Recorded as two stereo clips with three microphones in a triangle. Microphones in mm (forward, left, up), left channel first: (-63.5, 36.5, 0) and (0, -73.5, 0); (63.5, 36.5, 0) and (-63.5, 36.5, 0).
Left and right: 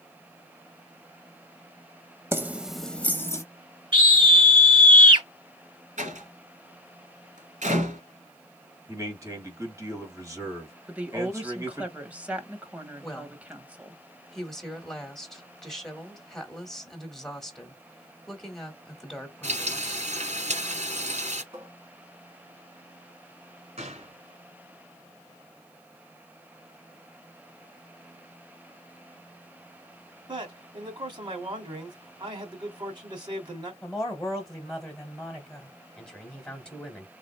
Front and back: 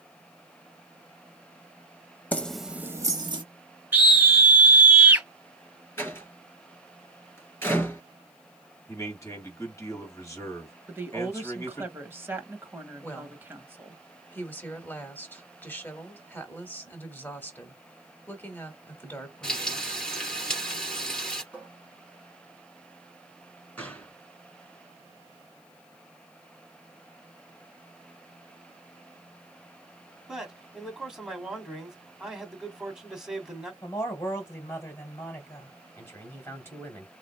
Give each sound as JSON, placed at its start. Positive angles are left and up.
{"t": 2.3, "sound": "keys jangling", "azimuth_deg": -45, "distance_m": 0.6}
{"t": 3.9, "sound": "a scream", "azimuth_deg": -105, "distance_m": 3.0}
{"t": 6.0, "sound": "a door slam", "azimuth_deg": -70, "distance_m": 2.5}
{"t": 8.9, "sound": "a man speaking", "azimuth_deg": -30, "distance_m": 1.7}
{"t": 10.9, "sound": "a woman speaking", "azimuth_deg": -130, "distance_m": 1.1}
{"t": 13.0, "sound": "a woman speaking", "azimuth_deg": 40, "distance_m": 1.5}
{"t": 19.4, "sound": "frying", "azimuth_deg": -85, "distance_m": 2.0}
{"t": 21.5, "sound": "a cupboard door", "azimuth_deg": -105, "distance_m": 2.5}
{"t": 23.8, "sound": "a gunshot", "azimuth_deg": -75, "distance_m": 1.8}
{"t": 30.3, "sound": "a man speaking", "azimuth_deg": -95, "distance_m": 2.0}
{"t": 33.8, "sound": "a man speaking", "azimuth_deg": 30, "distance_m": 1.5}
{"t": 36.0, "sound": "a man speaking", "azimuth_deg": 45, "distance_m": 1.7}